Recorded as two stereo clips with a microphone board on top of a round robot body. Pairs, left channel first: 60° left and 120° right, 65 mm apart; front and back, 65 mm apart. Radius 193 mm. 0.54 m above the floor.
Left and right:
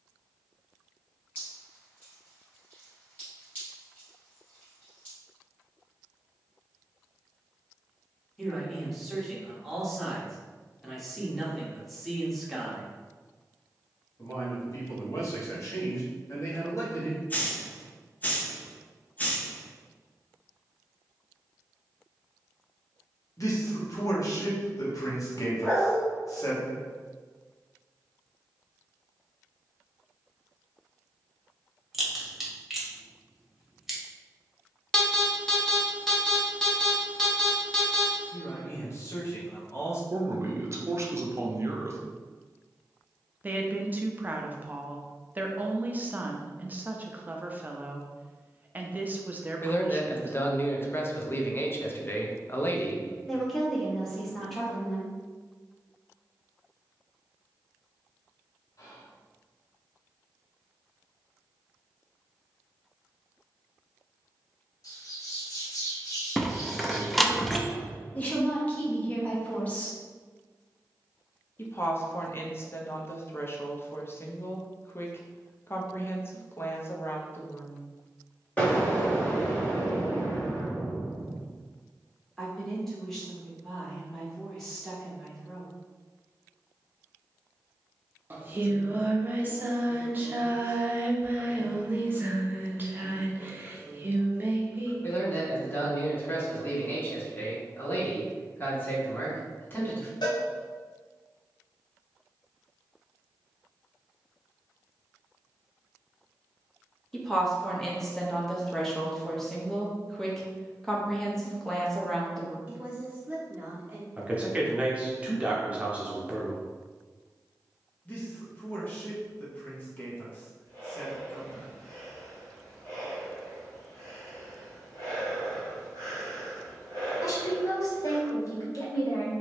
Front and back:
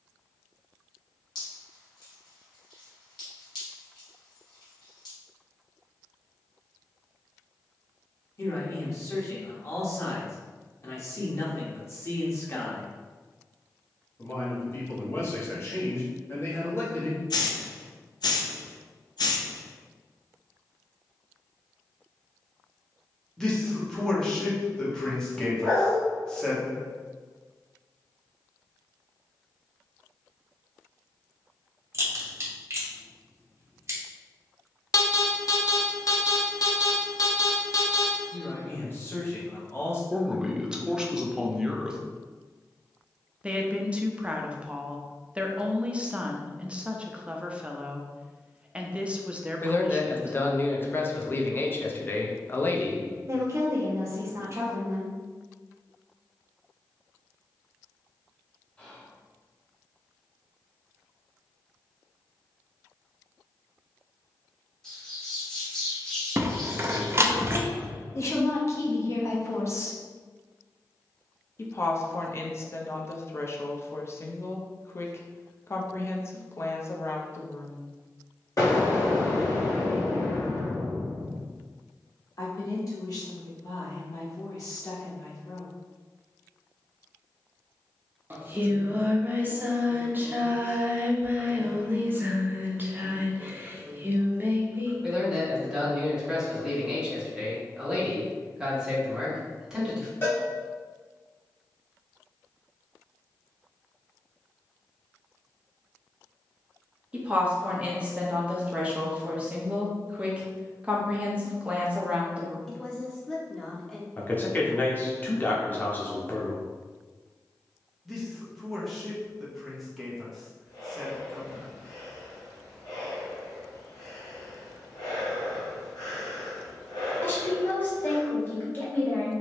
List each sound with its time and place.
1.4 s dripping: 10° right, 1.0 m
8.4 s a man speaking: 30° right, 1.4 m
14.2 s a man speaking: 35° left, 1.6 m
17.3 s a hiss: 5° right, 0.5 m
23.4 s a man speaking: 80° left, 1.3 m
25.6 s a dog barking: 25° left, 2.0 m
31.9 s a crack: 155° left, 1.6 m
34.9 s an alarm: 20° right, 1.1 m
38.3 s a man speaking: 35° left, 0.9 m
40.1 s a man speaking: 105° right, 0.8 m
43.4 s a woman speaking: 130° right, 0.7 m
49.6 s a man speaking: 35° left, 0.8 m
53.3 s a woman speaking: 145° left, 1.1 m
58.8 s whispering: 70° left, 1.7 m
64.8 s a bird: 80° left, 1.4 m
66.4 s a door slam: 150° left, 0.6 m
68.2 s a woman speaking: 5° left, 1.1 m
71.6 s a woman speaking: 25° left, 0.7 m
78.6 s an explosion: straight ahead, 1.8 m
82.4 s a woman speaking: 25° right, 1.4 m
88.3 s singing: 150° right, 0.9 m
95.0 s a man speaking: 105° left, 1.7 m
100.2 s a cowbell: 60° left, 0.6 m
107.1 s a woman speaking: 135° left, 1.2 m
112.7 s a woman speaking: 75° right, 0.8 m
114.2 s a man speaking: 55° right, 0.9 m
118.0 s a man speaking: 90° left, 1.1 m
120.7 s breathing: 20° left, 1.4 m
127.2 s a woman speaking: 55° left, 1.7 m